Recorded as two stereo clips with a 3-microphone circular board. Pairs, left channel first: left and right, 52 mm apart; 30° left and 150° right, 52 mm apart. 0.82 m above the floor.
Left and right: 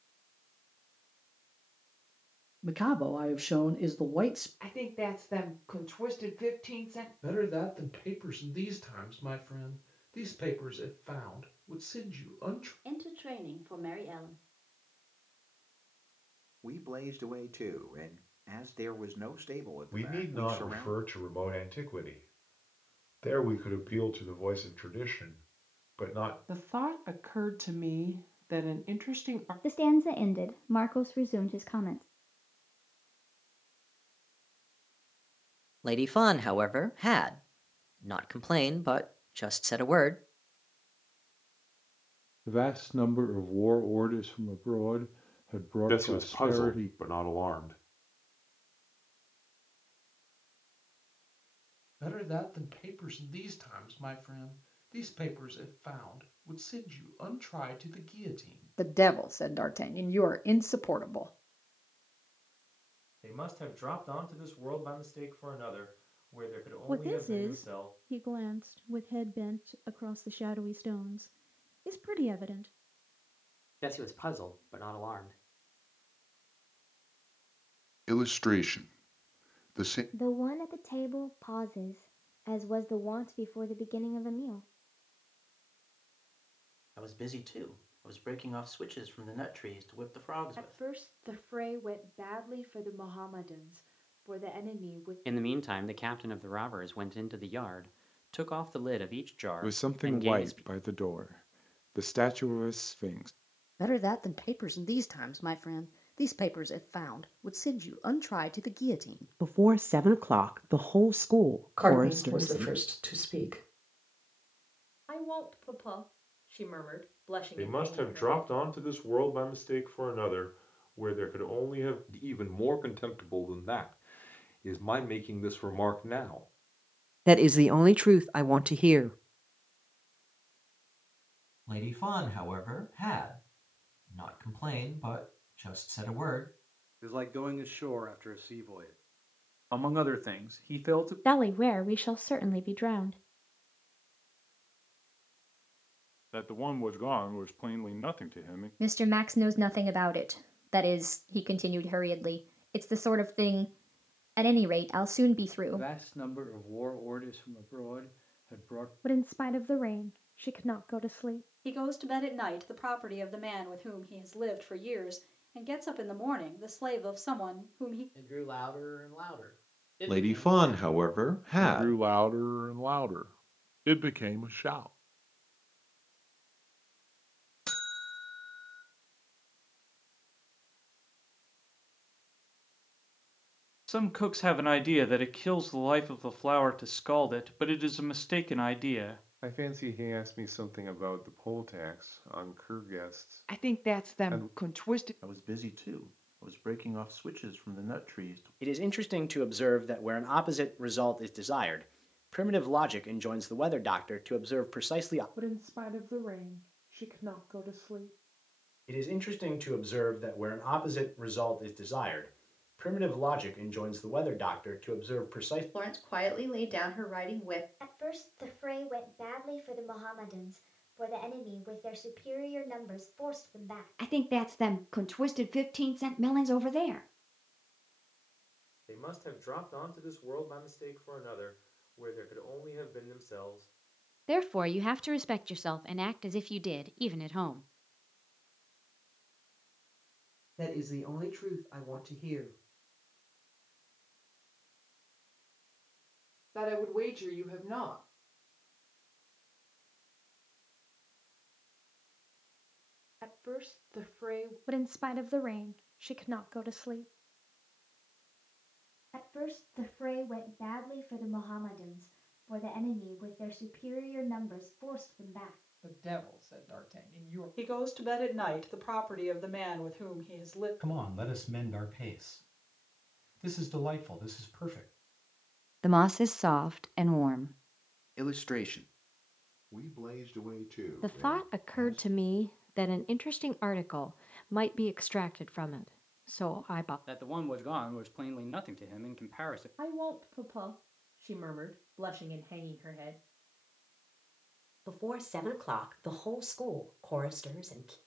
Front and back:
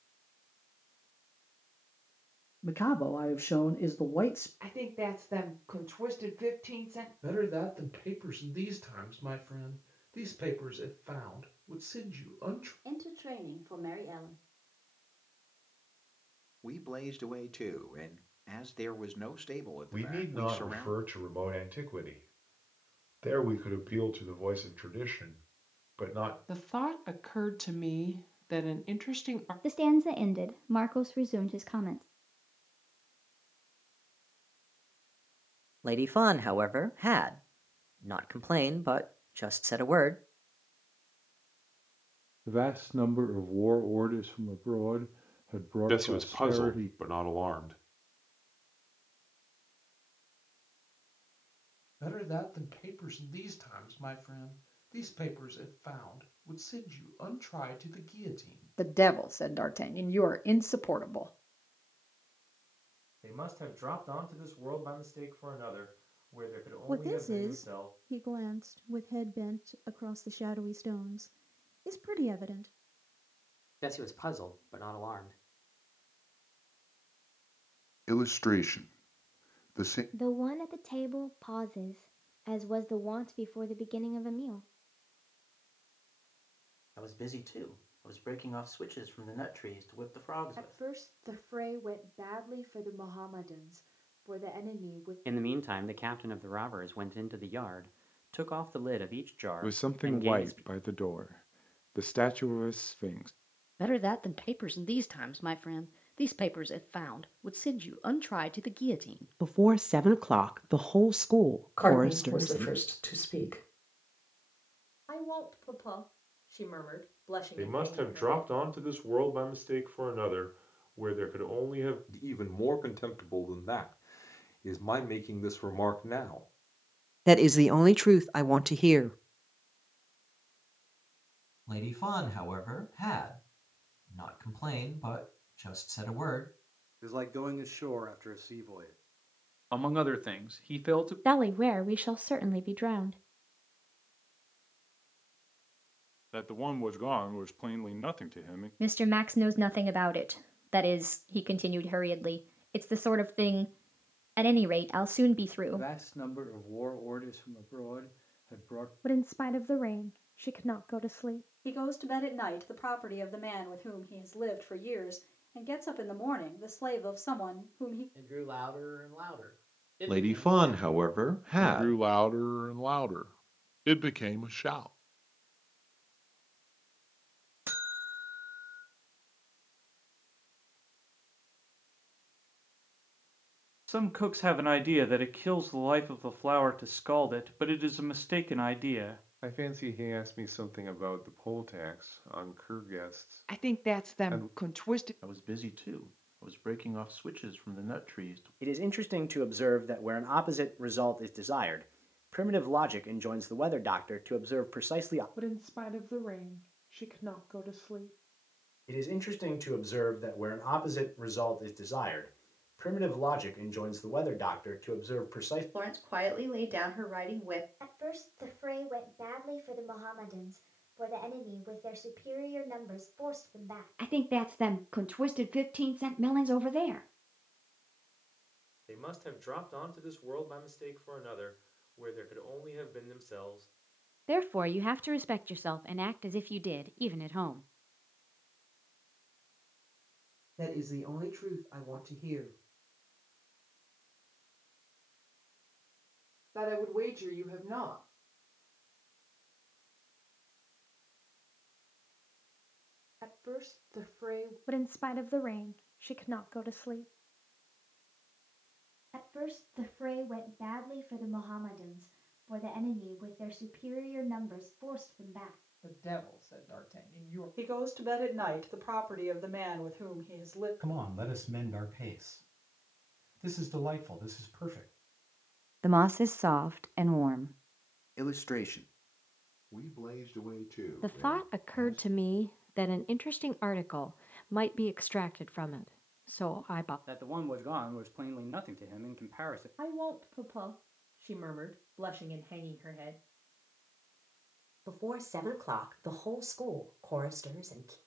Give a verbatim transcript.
Macabo, I have shown, is the white sp- I think that's them con- twisted fifteen cent. Better that than papers in these times, my friend. These papers, if found, would send you untra- into training for Mary Ellen. We blazed away too, and as there was no stable at the we back, need not we surround- refer to remote antiquity. There we could appeal to the voice of tradition, but not... The thought occurred to me that an interesting... The stanza ended. Marcos resumed his comments. Lady Fawn, however, had not complained, but just said a word. The vast number of war orders from abroad had brought Jesse was puzzled, but not alarmed. Better that than papers in these times, my friend. These papers, if found, would send you untried to the guillotine. The devil, said D'Artagnan, you are insupportable. They must have dropped onto this world by mistake for another, where there could only what this have been is, himself. He glanced, with head bent across the shadowy stones, is pretty evident. Jessie was puzzled, but not alarmed. Illustration. The, sa- the one at the table pauses, as was the wont before the beginning of a meal. I was busy too. I was breaking off switches from the nut trees to whip the frogs with. At first, the fray went badly for the Mohammedans, for the enemy would... In the meantime, the captain of the robbers went into the yard, took off the lid of each jar... There was something white gazed... by the door, the statue of a sphinx. Better that than papers in these times, my friend. These papers, if found, would send you untried to the guillotine. Before seven o'clock, the whole school... Carton was the first to speak. I won't, Papa, she murmured, blushing. They must have dropped onto this world by mistake for another, where there could only have... Even more contemptible than that is my making this remark now. That is the only truth I want to hear. Lady Fawn, however, had not complained, but just said a word. It is like going ashore after a sea voyage. Among other things, he failed to... Dolly, where we shall certainly be drowned. That the one was gone was plainly nothing to him. Mister Max knows nothing about it. That is, he continued hurriedly, it's the sort of thing... At any rate, I'll soon be through. A vast number of war orders from abroad had brought... But in spite of the rain, she could not go to sleep. He goes to bed at night, the property of the man with whom he has lived for years, and gets up in the morning, the slave of someone whom he... It grew louder and louder. It Lady Fawn, however, had... It grew louder and louder. It became a shout. Some cooks have an idea that it kills the life of the flour to scald it, but it is a mistaken idea. I fancy he asked me something about the poll tax on Kurguests. I think that's them and contwisted. I was busy too. I was breaking off switches from the nut trees. It is interesting to observe that where an opposite result is desired, primitive logic enjoins the weather doctor to observe precisely... But in spite of the rain, she could not go to sleep. It is interesting to observe that where an opposite result is desired, primitive logic enjoins the weather doctor to observe precise... Florence quietly laid down her riding whip. At first the fray went badly for the Mohammedans, for the enemy with their superior numbers forced them back. I think that's them contwisted fifteen cent melons over there. They must have dropped onto this world by mistake for another, where there could only have been themselves. Therefore you have to respect yourself and act as if you did, even at home. That is the only truth I want to hear. That I would wager you have not. At first the fray... But in spite of the rain, she could not go to sleep. At first the fray went badly for the Mohammedans, for the enemy with their superior numbers forced them back. The devil, said D'Artagnan, you are... He goes to bed at night, the property of the man with whom he has lived... Come on, let us mend our pace. This is delightful, this is perfect. The moss is soft and warm. Illustration. We blazed away too. The thought occurred to me that an interesting article might be extracted from it. So I bought... That the one was gone was plainly nothing to him in comparison. I won't, Papa, she murmured, blushing and hanging her head. Before seven o'clock, the whole school, choristers and...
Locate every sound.
2.6 s a man speaking: 5° right, 0.9 m
4.6 s a woman speaking: 170° left, 3.5 m
7.2 s a woman speaking: 170° left, 3.5 m
12.8 s a woman speaking: 150° right, 3 m
16.6 s a man speaking: 55° right, 1.6 m
19.9 s a man speaking: 150° left, 3 m
26.5 s a woman speaking: 55° right, 1.7 m
29.6 s a woman speaking: 135° left, 0.6 m
35.8 s a man speaking: 175° left, 0.7 m
42.5 s a man speaking: 165° left, 0.8 m
45.9 s a man speaking: 125° left, 1.7 m
52.0 s a woman speaking: 15° left, 4 m
58.8 s a woman speaking: 60° left, 1.0 m
63.2 s a man speaking: 175° left, 4 m
66.9 s a woman speaking: 140° right, 0.7 m
73.8 s a man speaking: 50° left, 1.6 m
78.1 s a man speaking: 5° left, 0.9 m
80.1 s a woman speaking: 100° left, 0.6 m
87.0 s a man speaking: 10° left, 3 m
90.6 s a woman speaking: 150° right, 1.9 m
95.2 s a man speaking: 170° right, 1.0 m
99.6 s a man speaking: 15° left, 0.7 m
103.8 s a woman speaking: 90° left, 0.8 m
109.4 s a woman speaking: 80° right, 0.5 m
111.8 s a woman speaking: 25° right, 3 m
115.1 s a woman speaking: 30° left, 2.5 m
117.6 s a man speaking: 150° left, 2 m
122.1 s a man speaking: 35° left, 1.7 m
127.3 s a woman speaking: 75° right, 0.5 m
131.7 s a man speaking: 35° left, 5.5 m
137.0 s a man speaking: 140° right, 1.4 m
139.7 s a man speaking: 85° right, 1.1 m
141.2 s a woman speaking: 150° left, 1.0 m
146.3 s a man speaking: 95° left, 0.7 m
148.8 s a woman speaking: 110° right, 0.7 m
155.7 s a man speaking: 40° left, 1.8 m
159.0 s a woman speaking: 50° left, 0.6 m
161.7 s a woman speaking: 5° right, 2.5 m
168.2 s a man speaking: 155° left, 3.5 m
170.1 s a man speaking: 165° left, 0.8 m
171.6 s a man speaking: 55° right, 0.5 m
177.7 s a buzzer: 170° left, 1.7 m
183.9 s a man speaking: 165° left, 1.2 m
189.4 s a man speaking: 115° right, 1.2 m
193.5 s a woman speaking: 75° left, 0.7 m
195.2 s a man speaking: 100° right, 1.2 m
198.6 s a man speaking: 175° right, 0.9 m
205.4 s a woman speaking: 55° right, 1.5 m
208.9 s a man speaking: 25° left, 3.5 m
215.7 s a woman speaking: 160° left, 3 m
217.8 s a woman speaking: 175° right, 4.5 m
224.0 s a woman speaking: 175° right, 1.0 m
228.9 s a man speaking: 115° left, 3 m
234.3 s a woman speaking: 160° right, 0.6 m
240.6 s a woman speaking: straight behind, 3 m
246.6 s a woman speaking: straight behind, 2.5 m
253.2 s a woman speaking: 155° right, 2.0 m
254.7 s a woman speaking: 15° right, 1.2 m
259.1 s a woman speaking: 150° left, 4.5 m
265.8 s a woman speaking: straight ahead, 4.5 m
267.6 s a woman speaking: 170° left, 3.5 m
270.8 s a man speaking: 175° left, 5 m
275.8 s a woman speaking: 165° right, 0.6 m
278.2 s a man speaking: 25° left, 1.3 m
279.7 s a man speaking: 10° left, 2.5 m
281.0 s a woman speaking: 50° left, 0.6 m
287.1 s a man speaking: 175° right, 1.0 m
289.8 s a woman speaking: 120° right, 1.7 m
294.9 s a woman speaking: 170° right, 3 m